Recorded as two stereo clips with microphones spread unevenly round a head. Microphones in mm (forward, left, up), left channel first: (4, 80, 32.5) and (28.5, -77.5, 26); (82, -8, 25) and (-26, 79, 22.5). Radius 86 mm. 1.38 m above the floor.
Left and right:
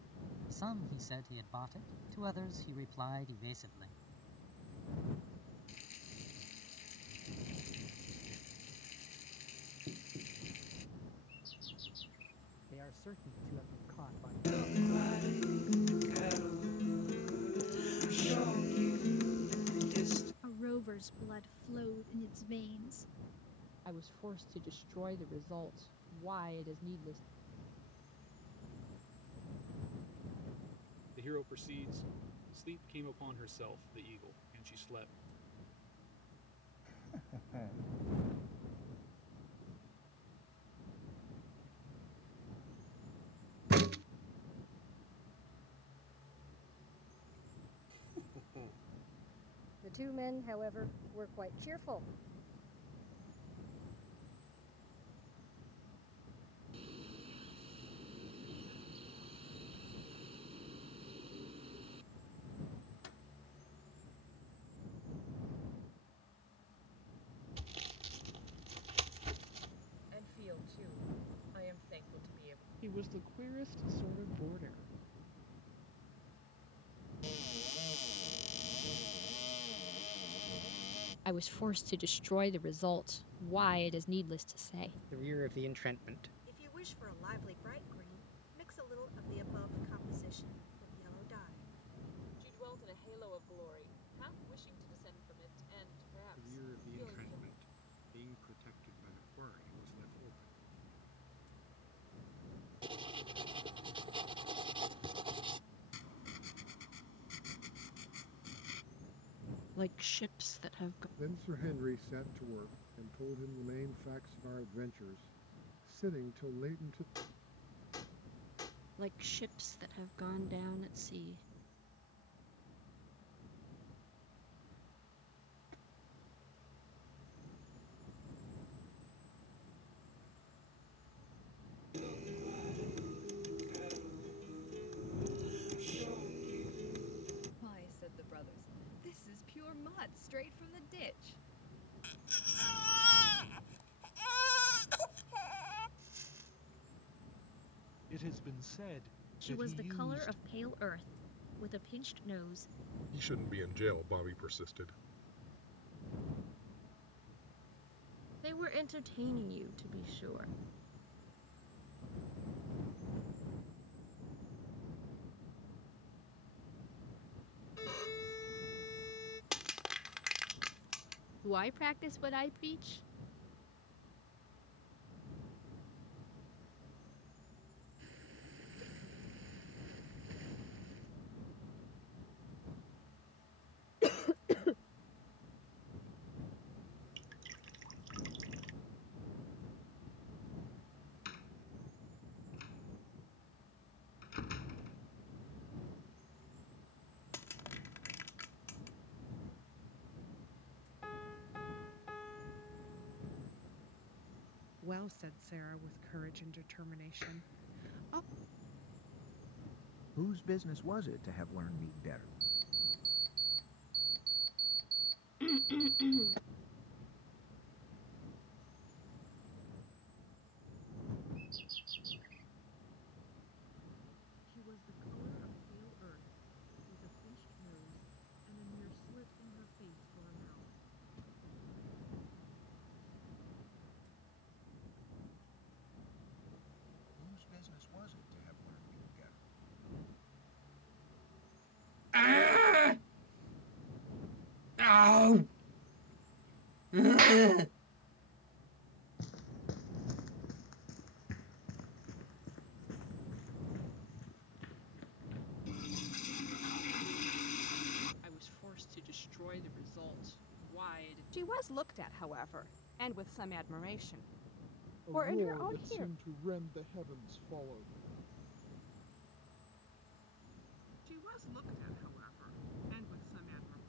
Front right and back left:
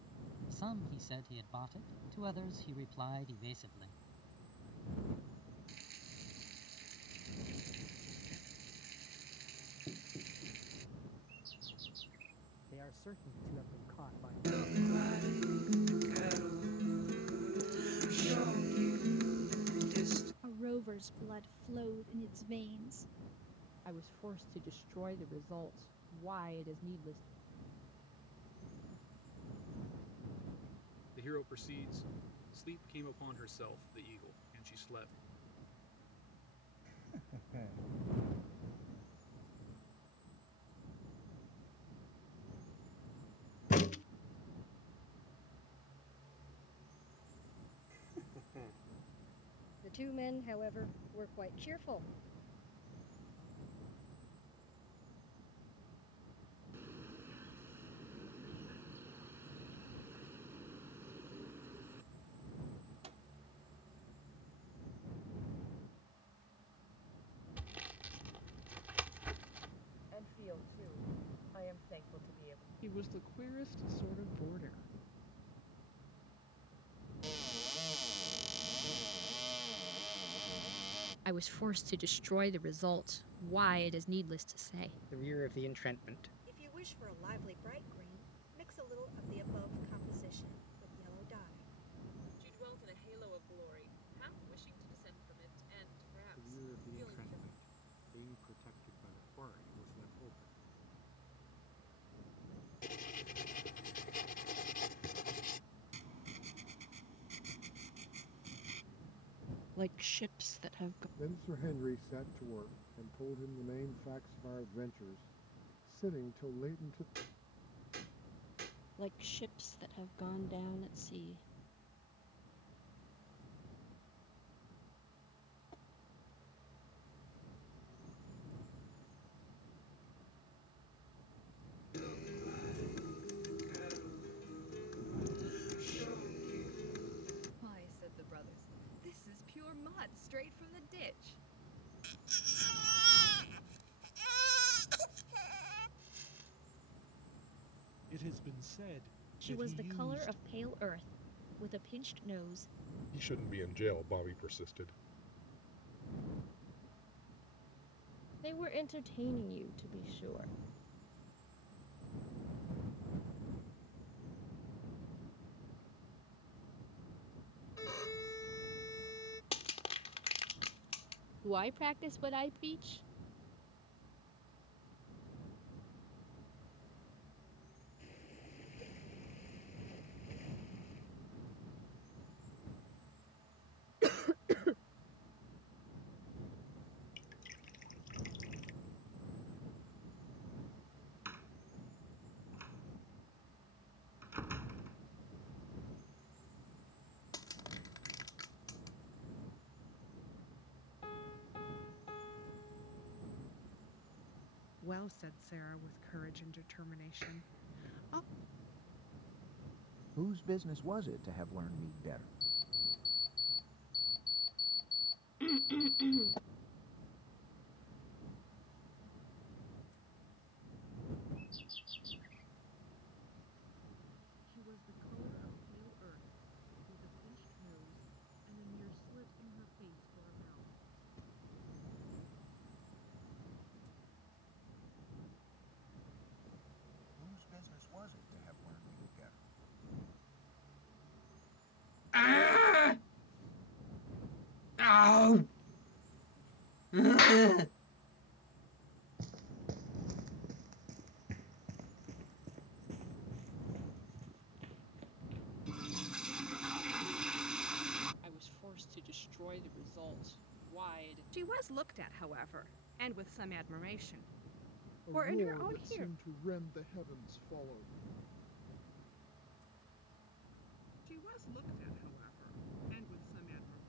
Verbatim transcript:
To some he said he had bought it, to others he replied evasively. They are certain to have been caught by a rover's blood flowed in its veins. I was forced to destroy the results. Why it is needless. The hero proceeds. Sleep came upon herself, the eagle, and she slept. The two men, however, were quite cheerful. And feel, too, I am thankful to be able. He was the queerest sort of boarder. I was forced to destroy the result. Why, it is needless to say. The rear of the entrapment. If you wish for a lively bright green, mix a little of the above composition with yellow dye. She dwelt in a halo of glory, half wishing to descend from it, and perhaps the rear of the entrapment, being protected by the quarry, was left open. Like ships that have gone. Then Sir Henry sat to work and told him the main facts of our adventures, sitting till late until. Like ships that have gone down at sea. Why, said the brothers, this is pure mud, straight from the ditch. It has been said she was the used... color of pale earth, with a pinched nose. He shouldn't be in jail, Bobby persisted. They were entertaining you, to be sure. Do I practice what I preach? Well, said Sarah with courage and determination. Oh. Whose business was it to have learned me better? She was the color of pale earth, with a pinched nose and a mere slit in her face for a mouth. Whose business was it to have learned me better? Ah! Ow! I was forced to destroy the result. Why? She was looked at, however, and with some admiration. A for in her own that seemed to rend the heavens followed. She was looked at, however, and with some admiration.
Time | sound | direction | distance
0.5 | a man speaking | 155° right | ?
5.7 | a running tap | 150° left | ?
9.9 | knocking | 125° right | ?
11.3 | a bird | 160° left | ?
12.7 | a man speaking | 25° left | ?
14.4 | a guitar | 145° left | ?
20.4 | a woman speaking | 95° left | ?
23.9 | a woman speaking | 145° right | ?
31.2 | a man speaking | 40° right | ?
36.9 | laughter | 175° right | ?
43.7 | a crack | 80° right | ?
47.9 | laughter | 140° right | ?
49.8 | a woman speaking | 10° right | ?
56.7 | a bird | 140° right | ?
63.0 | a microwave | 100° left | ?
67.6 | sawing | 140° right | ?
70.1 | a woman speaking | 115° right | ?
72.8 | a woman speaking | 50° right | ?
77.2 | a cupboard door | 50° left | ?
81.2 | a woman speaking | 160° left | ?
85.1 | a man speaking | 60° right | ?
86.5 | a woman speaking | 115° left | ?
92.4 | a woman speaking | 165° left | ?
96.4 | a man speaking | 115° right | ?
102.8 | writing | 25° right | ?
105.9 | writing | 105° left | ?
109.8 | a woman speaking | 115° left | ?
111.2 | a man speaking | 110° right | ?
117.2 | a gunshot | 165° left | ?
119.0 | a woman speaking | 90° right | ?
125.7 | tapping | 100° right | ?
131.9 | a guitar | 35° right | ?
137.6 | a woman speaking | 140° left | ?
142.0 | a baby crying | 175° left | ?
146.0 | a dropped coin | 150° right | ?
148.1 | a man speaking | 175° right | ?
149.4 | a woman speaking | 105° left | ?
153.1 | a man speaking | 85° right | ?
158.4 | a woman speaking | 95° right | ?
167.8 | a violin | 30° left | ?
169.5 | crushing | 5° left | ?
171.4 | a woman speaking | 95° left | ?
178.0 | breathing | 90° right | ?
184.0 | a cough | 155° left | ?
187.2 | dripping | 85° right | ?
191.2 | a door slam | 65° left | ?
197.3 | crushing | 25° left | ?
201.0 | a piano | 10° left | ?
204.8 | a woman speaking | 50° right | ?
207.2 | a door slam | 130° left | ?
210.2 | a man speaking | 85° left | ?
212.4 | an alarm clock | 105° right | ?
215.4 | throat clearing | 25° left | ?
221.3 | a bird | 125° right | ?
224.5 | a woman speaking | 130° left | ?
231.2 | a whoosh | 30° left | ?
237.2 | a man speaking | 70° left | ?
242.1 | a shout | 50° right | ?
247.2 | a clap | 45° right | ?
249.2 | footsteps | 125° left | ?
255.7 | a toilet flushing | 55° left | ?
258.2 | a woman speaking | 100° left | ?
261.3 | a woman speaking | 165° left | ?
265.1 | a woman speaking | 30° right | ?
271.1 | a woman speaking | 80° right | ?